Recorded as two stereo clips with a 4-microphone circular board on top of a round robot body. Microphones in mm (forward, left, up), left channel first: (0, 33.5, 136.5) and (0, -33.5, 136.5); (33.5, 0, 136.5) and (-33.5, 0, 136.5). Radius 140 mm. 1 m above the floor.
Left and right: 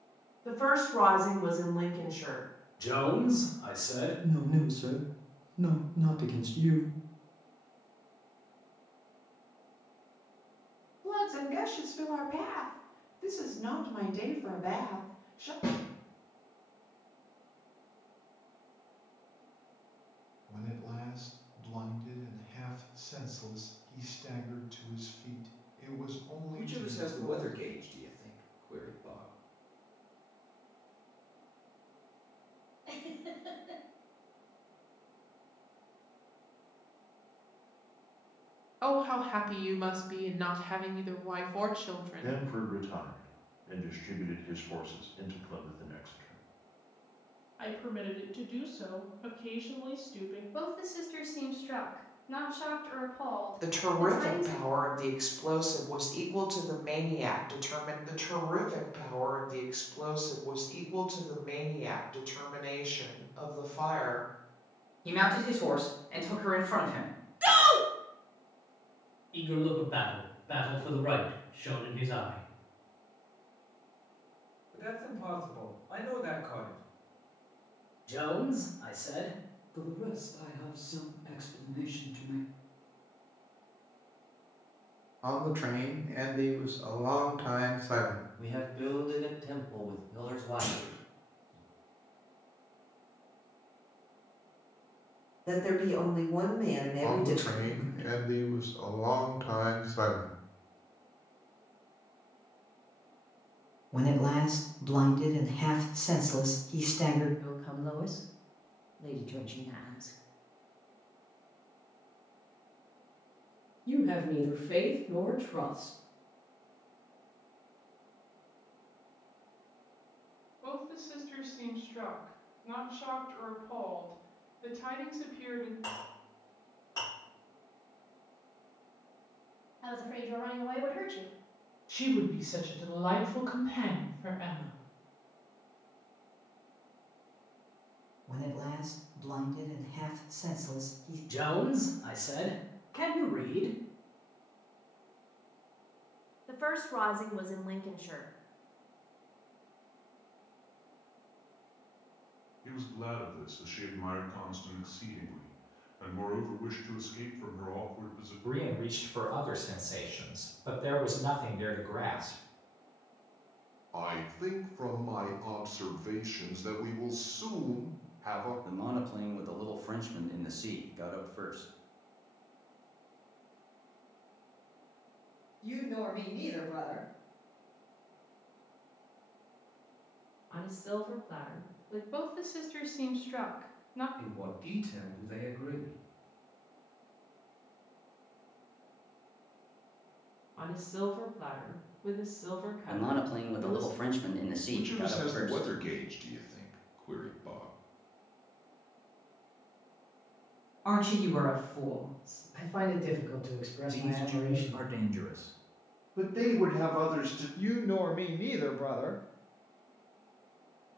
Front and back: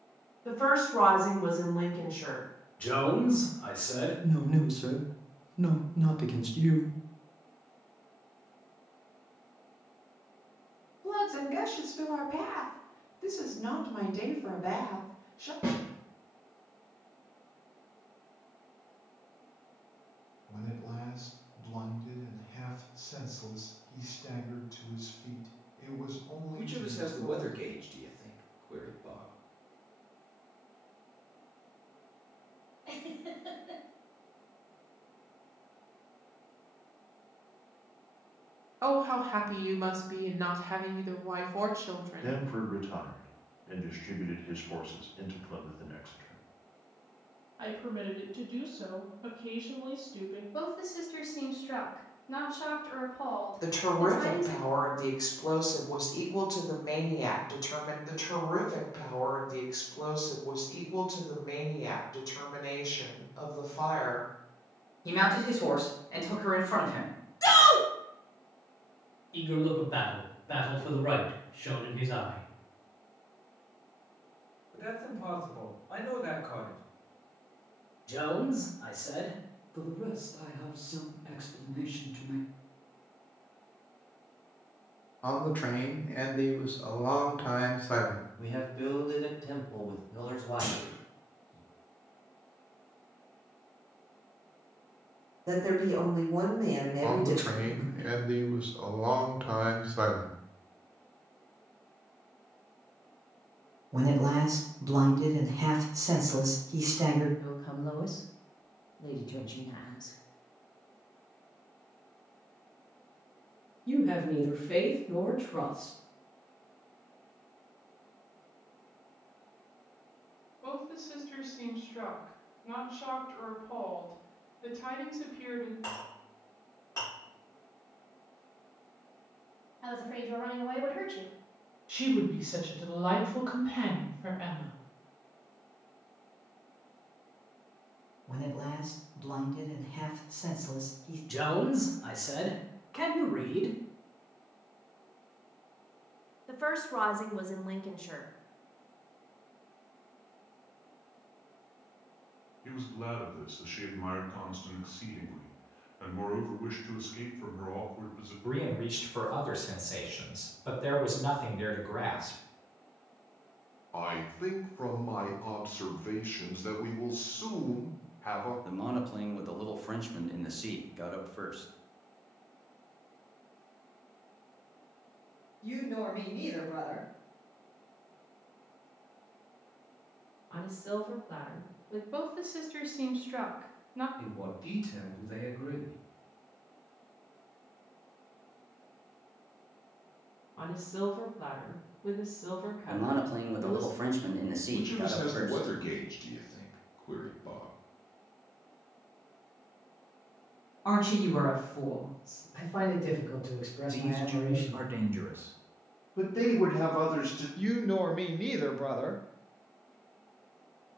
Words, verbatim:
The first rising was in Lincolnshire. Jones, I said. No, no, sir. No, not against you. Floods and gushes fill our path. This is not my day for a bath. Shut When at last, blinded and half senseless, he staggered to his feet, it was only Which of us has the weather gauge, do you think? Queried Bob. Oh, how happy you must be in not having either wife or children. Bamford retired, and distributed his forces into Plymouth and Exeter. I permitted it to do so, occasionally stooping. Both the sisters seemed struck, not shocked or appalled. The terrific the power of the explosive was equal to the maniac determined. The terrific power of the explosive was equal to the maniac determination of the fire. He mounted his horse and took her in front of him. Go! Eager look of battle, battle for the right, shone in his eye. But that's impossible. I know that kind. Jones, I said. For the rest, I have some explanation to make. On the train, Andy was a long time silent. We have builded a temple with pillars wide. That there be only one man in every district. On the train, Andy was a long time silent. When at last, blinded and half senseless, he staggered. You'll come, Lois? Lady Georgina asked. You have neither faith nor trust. Both the sisters seemed struck, not shocked or appalled. The tidings appeared in... I was afraid your running away would hurt you. She would be such a delightful companion for Emma. When at last, blinded and half senseless, he... Jones, I said. Can you read? The first rising was in Lincolnshire. He was glad of this, as she admired Constance exceedingly, and moreover wished to escape from her awkward position. Brian reached for other sensations, but there was nothing there to grasp. I think from my observations that we will soon have a... The monoplane with the little Frenchman in the seat got up first. You nor me neither, brother. On a silver platter, with both the sisters seemed struck, not... In what detail do they agree? On a silver platter, with a silver cup. The monoplane with the little Frenchman in the seat Which got up first. Which of us has the weather gauge, do you think? Queried Bob. Archie, you are a fool. I find it difficult to express These my admiration. These are dangerous. But they would have others to... You nor me neither, brother.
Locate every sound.
0.5 s a woman speaking: 65° left, 1.8 m
2.8 s a man speaking: 75° left, 1.0 m
4.2 s a man speaking: 95° right, 0.6 m
11.0 s a woman speaking: 45° left, 1.7 m
15.6 s a snare drum: 125° left, 1.0 m
20.5 s a man speaking: 10° left, 1.2 m
26.6 s a man speaking: 105° right, 0.9 m
32.9 s a giggle: 95° right, 1.1 m
38.8 s a woman speaking: 160° right, 0.7 m
42.2 s a man speaking: 65° left, 1.9 m
47.6 s a woman speaking: straight behind, 1.0 m
50.5 s a woman speaking: 35° left, 1.1 m
53.6 s a woman speaking: 5° right, 0.9 m
58.1 s a woman speaking: 20° left, 1.3 m
65.0 s a man speaking: 15° left, 1.3 m
67.4 s a shout: 25° right, 0.9 m
69.3 s a man speaking: 35° left, 1.8 m
74.7 s a man speaking: 60° left, 1.9 m
78.1 s a man speaking: 35° left, 1.3 m
79.7 s a man speaking: 90° left, 0.7 m
85.2 s a man speaking: 55° right, 0.9 m
88.4 s a man speaking: straight ahead, 1.3 m
90.6 s a clunk: 175° left, 0.8 m
95.5 s a woman speaking: 165° left, 0.9 m
97.0 s a man speaking: 115° left, 0.7 m
103.9 s a man speaking: 170° left, 1.0 m
107.4 s a woman speaking: 15° left, 0.6 m
113.9 s a woman speaking: 80° left, 1.3 m
120.6 s a woman speaking: 35° left, 1.8 m
125.8 s a clink: 50° left, 1.6 m
129.8 s a woman speaking: 80° left, 1.3 m
131.9 s a woman speaking: 95° left, 1.1 m
138.3 s a man speaking: 70° right, 1.1 m
141.3 s a man speaking: 90° left, 1.2 m
146.5 s a woman speaking: 65° left, 0.7 m
152.6 s a man speaking: 70° left, 1.0 m
158.4 s a man speaking: 95° right, 1.0 m
163.9 s a man speaking: 60° right, 0.7 m
168.7 s a man speaking: 90° right, 0.7 m
175.6 s a woman speaking: 55° left, 1.0 m
180.5 s a woman speaking: 50° left, 1.9 m
182.1 s a woman speaking: 135° left, 0.8 m
184.2 s a man speaking: 25° left, 1.6 m
190.6 s a woman speaking: 5° left, 1.3 m
192.9 s a man speaking: 160° left, 0.7 m
194.7 s a man speaking: 5° left, 0.5 m
200.8 s a woman speaking: 20° left, 1.6 m
202.5 s a man speaking: 25° left, 1.3 m
203.9 s a man speaking: 130° right, 0.7 m
206.2 s a man speaking: 35° right, 0.6 m
207.6 s a woman speaking: 85° left, 0.5 m